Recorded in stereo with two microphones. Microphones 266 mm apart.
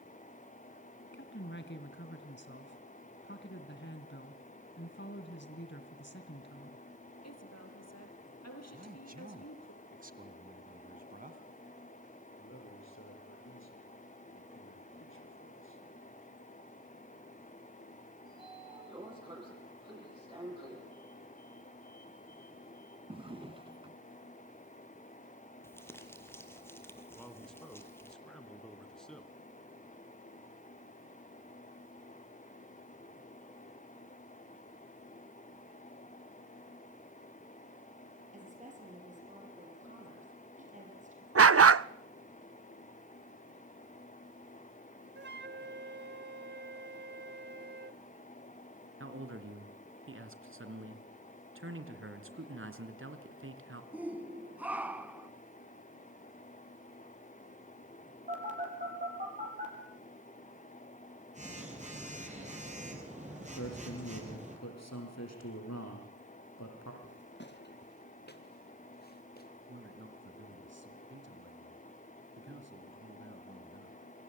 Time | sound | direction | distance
1.1 | a woman speaking | 45° left (ahead or behind) | 1.6 m
7.2 | a woman speaking | 75° left (ahead or behind) | 4.5 m
8.7 | a man speaking | 30° right (ahead or behind) | 1.6 m
12.4 | a man speaking | 50° left (ahead or behind) | 6 m
18.2 | a sliding door | 20° right (ahead or behind) | 7 m
23.1 | a drawer | 20° right (ahead or behind) | 0.7 m
25.6 | crumpling | 10° left (ahead or behind) | 2 m
27.1 | a man speaking | 5° left (ahead or behind) | 2.5 m
38.3 | a woman speaking | 30° right (ahead or behind) | 5.5 m
41.4 | a dog barking | 60° right (ahead or behind) | 0.5 m
45.1 | a flute | 45° right (ahead or behind) | 0.6 m
49.0 | a man speaking | 50° right (ahead or behind) | 2.5 m
53.9 | a shout | 5° right (ahead or behind) | 1.8 m
58.3 | a phone buzzing | 25° right (ahead or behind) | 5.5 m
63.6 | a man speaking | 75° left (ahead or behind) | 6.5 m
67.0 | footsteps | 45° left (ahead or behind) | 1.5 m
69.7 | a man speaking | 45° right (ahead or behind) | 3 m